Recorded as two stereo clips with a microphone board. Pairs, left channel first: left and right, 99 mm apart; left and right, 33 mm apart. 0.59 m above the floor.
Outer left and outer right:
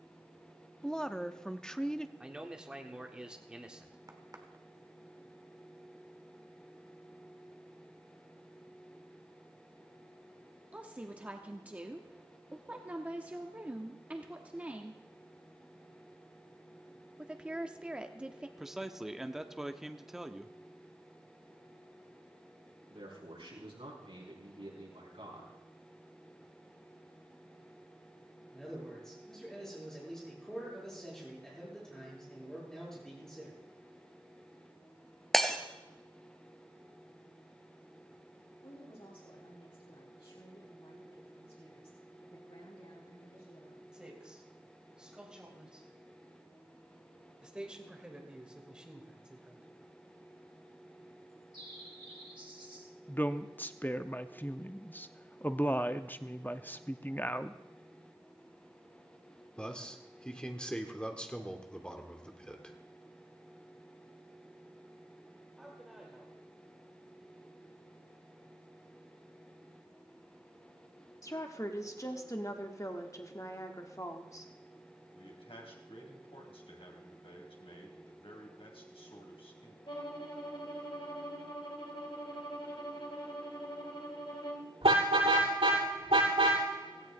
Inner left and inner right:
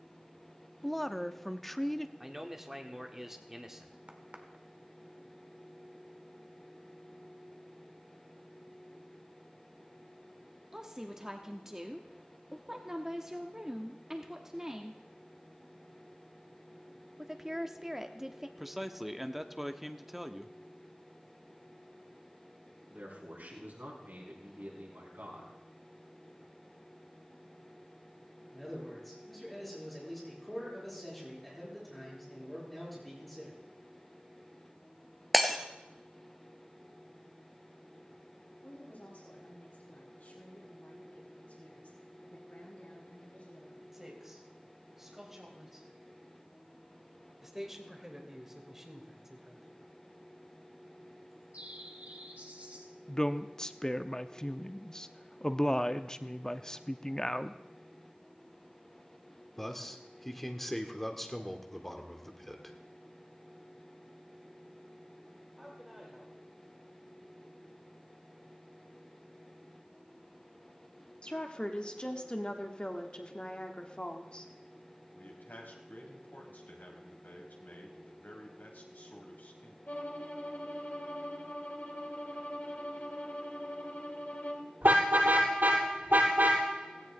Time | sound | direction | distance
0.8 | a woman speaking | 10° left (ahead or behind) | 0.6 m
2.2 | a man speaking | 10° right (ahead or behind) | 1.5 m
4.1 | a crack | 40° right (ahead or behind) | 1.3 m
10.7 | a woman speaking | 15° right (ahead or behind) | 1.0 m
17.2 | a woman speaking | 10° right (ahead or behind) | 1.0 m
18.6 | a man speaking | 5° right (ahead or behind) | 0.8 m
22.9 | a man speaking | 80° right | 5 m
28.5 | a man speaking | 5° left (ahead or behind) | 8.5 m
35.3 | breaking glass | centre (ahead or behind) | 1.1 m
38.6 | a woman speaking | 75° left (ahead or behind) | 5 m
43.9 | a woman speaking | 10° right (ahead or behind) | 3.5 m
47.4 | a man speaking | 10° right (ahead or behind) | 2.5 m
51.3 | a bird | 55° right (ahead or behind) | 1.9 m
53.1 | a woman speaking | 20° left (ahead or behind) | 0.6 m
59.6 | a man speaking | 10° left (ahead or behind) | 1.4 m
65.6 | a man speaking | centre (ahead or behind) | 1.8 m
71.2 | a woman speaking | 35° left (ahead or behind) | 1.3 m
75.1 | a man speaking | 80° left | 3 m
79.9 | a violin | 65° left (ahead or behind) | 2.5 m
84.8 | a car horn | 85° right | 7.5 m